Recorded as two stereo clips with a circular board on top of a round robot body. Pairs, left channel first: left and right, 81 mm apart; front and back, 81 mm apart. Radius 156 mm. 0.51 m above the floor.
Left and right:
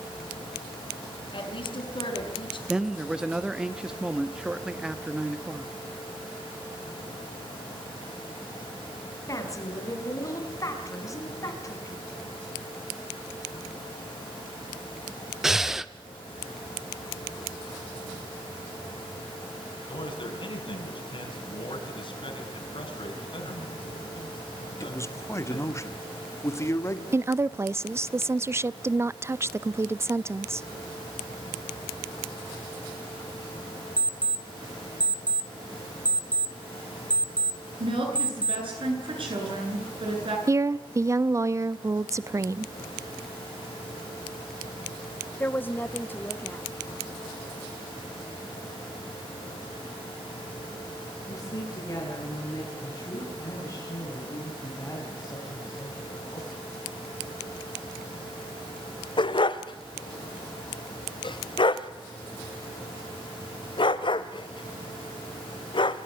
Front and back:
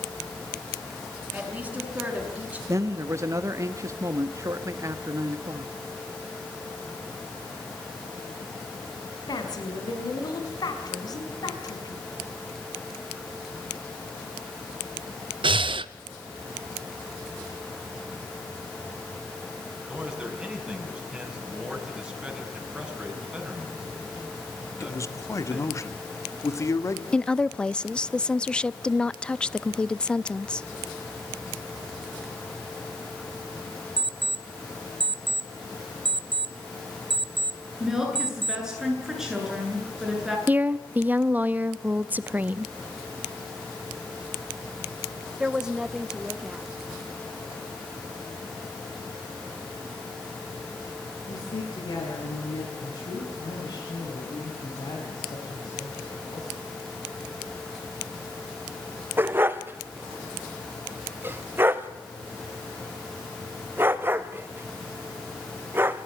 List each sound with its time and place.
1.3 s a woman speaking: 105° left, 6 m
2.7 s a man speaking: 165° right, 1.3 m
9.3 s a woman speaking: 40° left, 5 m
15.4 s breathing: 175° right, 0.7 m
19.9 s a man speaking: 100° left, 6 m
24.8 s a man speaking: 45° left, 2 m
27.1 s a woman speaking: 70° right, 0.7 m
34.0 s an alarm clock: 165° right, 1.5 m
37.8 s a woman speaking: 95° right, 10 m
40.5 s a woman speaking: 120° right, 0.9 m
45.4 s a woman speaking: 110° left, 1.2 m
51.3 s a woman speaking: 35° left, 9 m
52.8 s a man speaking: 30° left, 5.5 m
59.2 s a dog barking: 115° left, 0.9 m